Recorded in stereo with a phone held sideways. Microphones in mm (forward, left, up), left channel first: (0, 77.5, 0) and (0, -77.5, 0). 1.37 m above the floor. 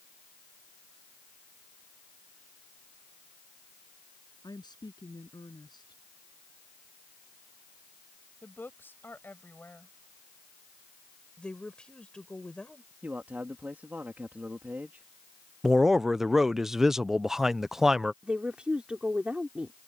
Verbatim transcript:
I am speaking in earnest. The books are everywhere. They refuse to go without. You ought to have the place of honor, Captain Littlepage. Moreover, the road is visible behind the climber. They refuse to go without me.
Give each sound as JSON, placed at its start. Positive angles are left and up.
{"t": 4.4, "sound": "a woman speaking", "side_deg": 25}
{"t": 8.4, "sound": "a woman speaking", "side_deg": 10}
{"t": 11.4, "sound": "a woman speaking", "side_deg": 5}
{"t": 13.0, "sound": "a man speaking", "side_deg": -10}
{"t": 15.6, "sound": "a man speaking", "side_deg": -5}
{"t": 18.2, "sound": "a woman speaking", "side_deg": -5}